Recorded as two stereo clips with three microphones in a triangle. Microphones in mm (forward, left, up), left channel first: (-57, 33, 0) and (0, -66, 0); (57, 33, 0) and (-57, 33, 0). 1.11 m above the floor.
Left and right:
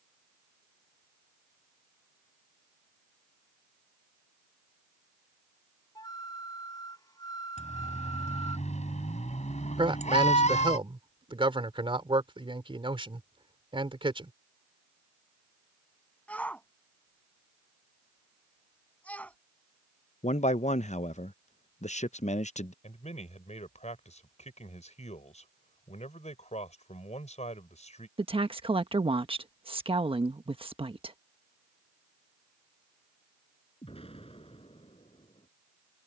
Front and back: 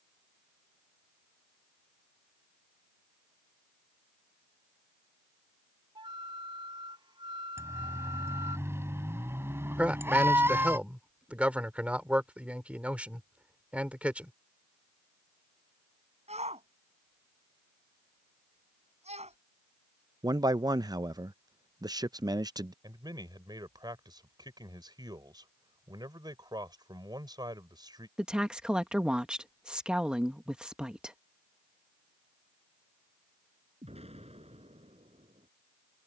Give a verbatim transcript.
Pratt managed the helm. The governor could not work the Yankee notion, and the kitchen. One by one, however, the ships managed to... And Minnie had made a practice of kicking his heels whenever they crossed from one side of the street. The tax collector watched, scowling with spite.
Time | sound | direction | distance
6.0 | a flute | 160° left | ?
7.6 | a siren | 115° left | ?
9.8 | a man speaking | 100° right | ?
16.3 | a shout | 160° right | ?
20.2 | a man speaking | 120° left | ?
22.8 | a man speaking | 125° left | ?
28.2 | a woman speaking | 100° right | ?
33.8 | an explosion | 155° left | ?